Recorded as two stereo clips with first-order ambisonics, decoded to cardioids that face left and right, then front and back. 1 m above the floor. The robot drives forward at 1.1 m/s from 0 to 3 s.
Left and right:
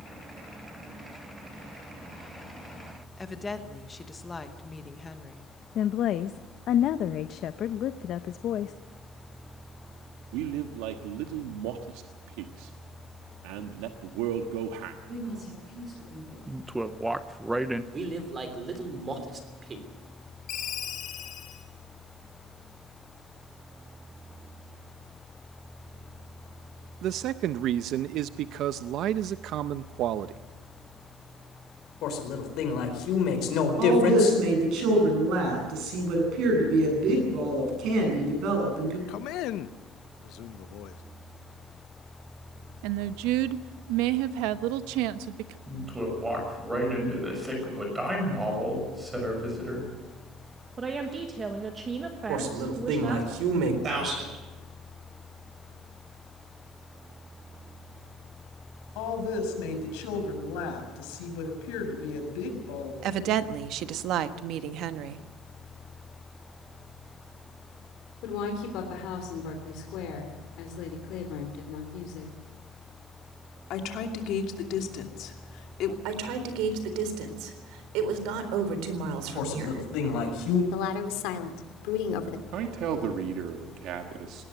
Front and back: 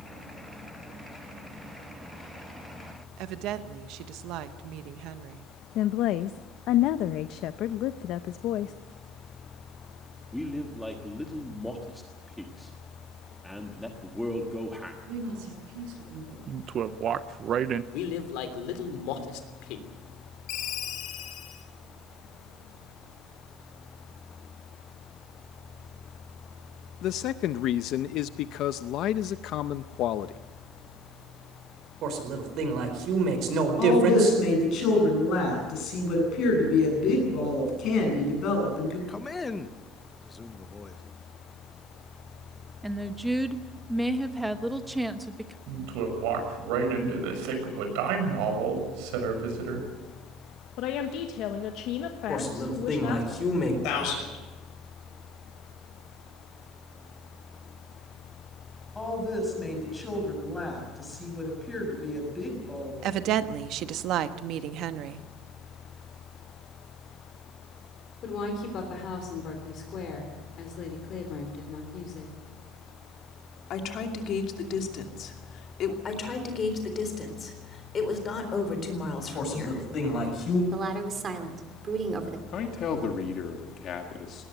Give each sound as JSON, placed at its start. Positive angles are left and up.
{"t": 3.2, "sound": "a woman speaking", "azimuth_deg": 165, "distance_m": 1.2}
{"t": 5.8, "sound": "a woman speaking", "azimuth_deg": 40, "distance_m": 0.5}
{"t": 10.3, "sound": "a man speaking", "azimuth_deg": -85, "distance_m": 1.3}
{"t": 15.1, "sound": "a woman speaking", "azimuth_deg": -160, "distance_m": 10.0}
{"t": 16.5, "sound": "a man speaking", "azimuth_deg": -170, "distance_m": 0.8}
{"t": 17.9, "sound": "a man speaking", "azimuth_deg": -20, "distance_m": 3.0}
{"t": 20.5, "sound": "a ringtone", "azimuth_deg": 40, "distance_m": 2.5}
{"t": 27.0, "sound": "a man speaking", "azimuth_deg": -45, "distance_m": 0.5}
{"t": 32.0, "sound": "a man speaking", "azimuth_deg": 130, "distance_m": 4.5}
{"t": 33.8, "sound": "a woman speaking", "azimuth_deg": -50, "distance_m": 9.0}
{"t": 39.1, "sound": "a man speaking", "azimuth_deg": 70, "distance_m": 0.9}
{"t": 42.8, "sound": "a woman speaking", "azimuth_deg": -90, "distance_m": 1.1}
{"t": 45.7, "sound": "a man speaking", "azimuth_deg": -175, "distance_m": 6.5}
{"t": 50.8, "sound": "a woman speaking", "azimuth_deg": -20, "distance_m": 1.4}
{"t": 52.3, "sound": "a man speaking", "azimuth_deg": -65, "distance_m": 4.5}
{"t": 53.8, "sound": "a man speaking", "azimuth_deg": -30, "distance_m": 6.0}
{"t": 59.0, "sound": "a woman speaking", "azimuth_deg": 80, "distance_m": 6.0}
{"t": 63.0, "sound": "a woman speaking", "azimuth_deg": -135, "distance_m": 1.1}
{"t": 68.2, "sound": "a woman speaking", "azimuth_deg": 50, "distance_m": 3.0}
{"t": 73.7, "sound": "a woman speaking", "azimuth_deg": 45, "distance_m": 2.5}
{"t": 76.0, "sound": "a woman speaking", "azimuth_deg": -65, "distance_m": 4.0}
{"t": 79.3, "sound": "a man speaking", "azimuth_deg": 55, "distance_m": 6.5}
{"t": 80.7, "sound": "a woman speaking", "azimuth_deg": 110, "distance_m": 2.5}
{"t": 82.5, "sound": "a man speaking", "azimuth_deg": -50, "distance_m": 2.0}